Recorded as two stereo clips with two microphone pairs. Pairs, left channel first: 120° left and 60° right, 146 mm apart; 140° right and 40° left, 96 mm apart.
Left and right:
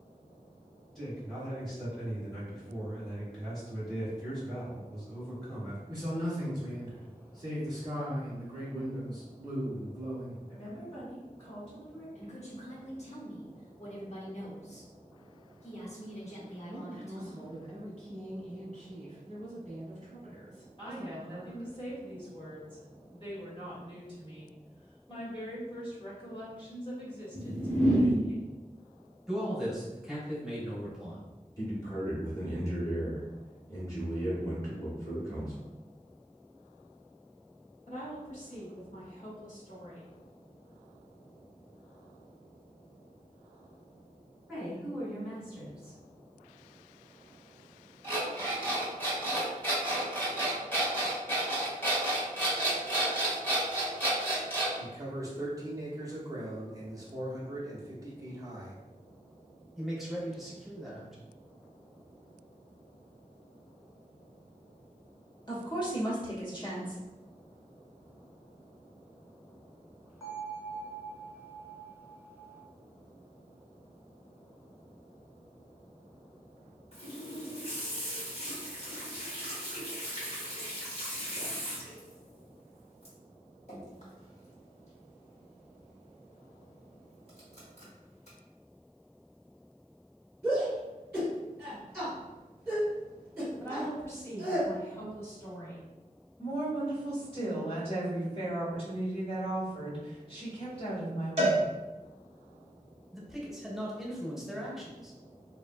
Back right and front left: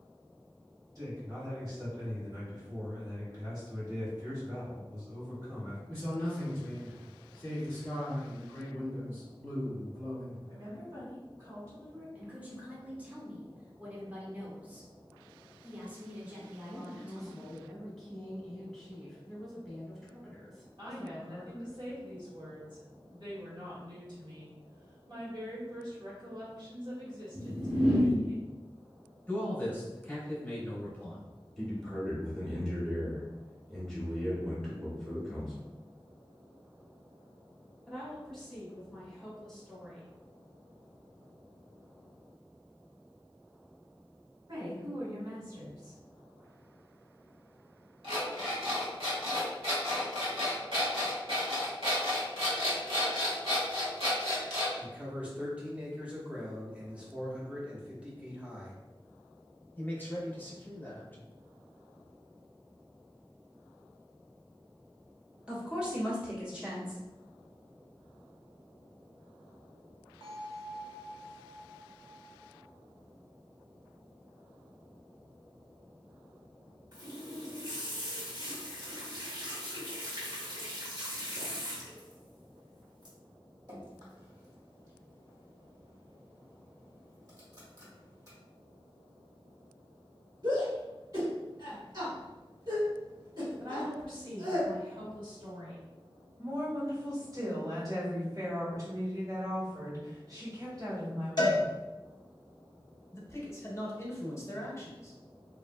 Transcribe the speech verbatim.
Dick, not having slept any the night before and having passed through a day of fierce battle, was overcome after... We saw nothing as we entered, save the sky and the great windows, blue and glowing. Remember Bunny called to the ring? And could you kindly tell me what everybody knows? He asked me to gently outline it. With every king and chief, there was a band of trumpeters. I had nothing to say to these words. They were not new to me. My very first recollections of existence. To all this, the captive made no reply. He departed with an injured ear, and Juliet went to look for the council. And I will proceed with my helpless story. Pray, who are your masters? He covers thirteen acres of ground and is four hundred fifty feet high. He makes ready to secure that object. Of course he must take his chance. Still, at every fair opportunity that offered, she kept out of my way. The pickets had not influenced their actions.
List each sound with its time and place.
0.9 s a man speaking: 35° left, 1.6 m
5.9 s a man speaking: 95° right, 1.1 m
10.5 s a woman speaking: 80° left, 2.0 m
12.2 s a woman speaking: 115° left, 1.0 m
16.6 s a woman speaking: 50° right, 1.2 m
20.8 s a woman speaking: 70° left, 1.5 m
27.3 s a whoosh: 45° left, 1.3 m
29.3 s a man speaking: 140° right, 1.0 m
31.6 s a man speaking: 145° left, 1.3 m
37.9 s a woman speaking: 135° left, 1.1 m
44.5 s a woman speaking: 25° left, 1.9 m
48.0 s an alarm clock: 45° left, 1.1 m
54.8 s a man speaking: 20° right, 0.8 m
59.8 s a man speaking: 145° right, 0.7 m
65.5 s a woman speaking: 110° left, 1.0 m
70.2 s a bell: 50° left, 0.8 m
76.9 s a running tap: 80° left, 1.0 m
83.7 s dripping: 85° left, 1.5 m
90.4 s a shout: 15° left, 1.9 m
93.6 s a woman speaking: 50° left, 1.8 m
96.4 s a woman speaking: 80° left, 1.5 m
101.4 s a cowbell: 100° right, 0.6 m
103.1 s a man speaking: 145° right, 0.7 m